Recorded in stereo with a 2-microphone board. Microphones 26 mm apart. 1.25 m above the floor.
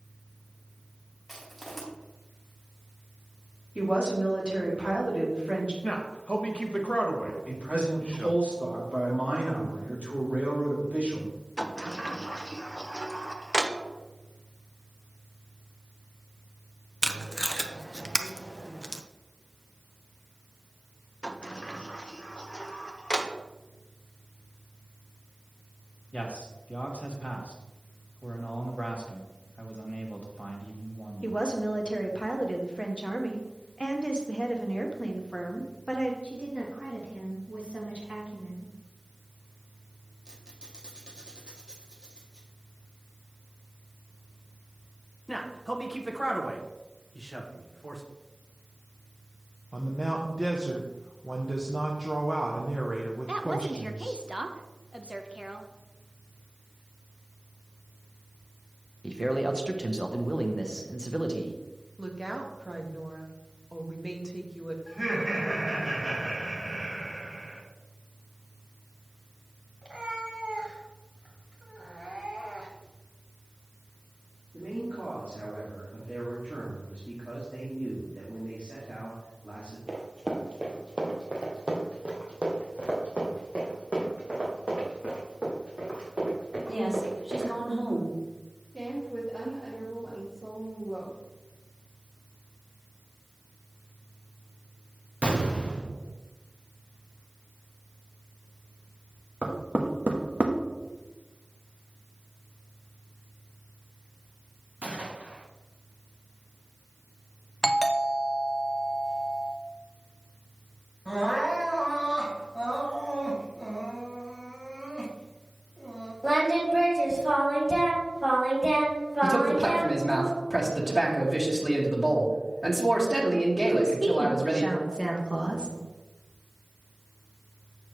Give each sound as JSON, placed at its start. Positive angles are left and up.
{"t": 1.3, "sound": "crushing", "side_deg": -15, "distance_m": 2.0}
{"t": 3.8, "sound": "a woman speaking", "side_deg": -55, "distance_m": 2.5}
{"t": 5.8, "sound": "a man speaking", "side_deg": 55, "distance_m": 1.2}
{"t": 7.5, "sound": "a man speaking", "side_deg": -80, "distance_m": 2.5}
{"t": 11.6, "sound": "a sliding door", "side_deg": 20, "distance_m": 0.6}
{"t": 17.0, "sound": "tape being pulled", "side_deg": 20, "distance_m": 0.5}
{"t": 21.2, "sound": "a sliding door", "side_deg": 40, "distance_m": 0.6}
{"t": 26.1, "sound": "a man speaking", "side_deg": 65, "distance_m": 1.4}
{"t": 31.2, "sound": "a woman speaking", "side_deg": 45, "distance_m": 1.0}
{"t": 36.2, "sound": "a woman speaking", "side_deg": -70, "distance_m": 2.5}
{"t": 40.2, "sound": "a squeak", "side_deg": -35, "distance_m": 1.7}
{"t": 45.3, "sound": "a man speaking", "side_deg": 0, "distance_m": 1.1}
{"t": 49.7, "sound": "a man speaking", "side_deg": -20, "distance_m": 0.8}
{"t": 53.3, "sound": "a woman speaking", "side_deg": -40, "distance_m": 0.8}
{"t": 59.0, "sound": "a man speaking", "side_deg": 35, "distance_m": 1.0}
{"t": 62.0, "sound": "a woman speaking", "side_deg": -35, "distance_m": 1.2}
{"t": 64.9, "sound": "laughter", "side_deg": -15, "distance_m": 3.0}
{"t": 69.8, "sound": "a cat meowing", "side_deg": -50, "distance_m": 1.5}
{"t": 74.5, "sound": "a man speaking", "side_deg": -80, "distance_m": 2.0}
{"t": 79.9, "sound": "running footsteps", "side_deg": -25, "distance_m": 1.5}
{"t": 86.7, "sound": "a woman speaking", "side_deg": -20, "distance_m": 4.0}
{"t": 88.7, "sound": "a woman speaking", "side_deg": -15, "distance_m": 3.0}
{"t": 95.2, "sound": "an explosion", "side_deg": -60, "distance_m": 1.4}
{"t": 99.4, "sound": "knocking", "side_deg": -75, "distance_m": 1.1}
{"t": 104.8, "sound": "a gunshot", "side_deg": -75, "distance_m": 1.0}
{"t": 107.6, "sound": "a doorbell", "side_deg": 20, "distance_m": 0.7}
{"t": 111.0, "sound": "crying", "side_deg": -30, "distance_m": 3.5}
{"t": 116.2, "sound": "singing", "side_deg": -5, "distance_m": 4.0}
{"t": 119.2, "sound": "a man speaking", "side_deg": 0, "distance_m": 1.3}
{"t": 123.7, "sound": "a woman speaking", "side_deg": -30, "distance_m": 1.0}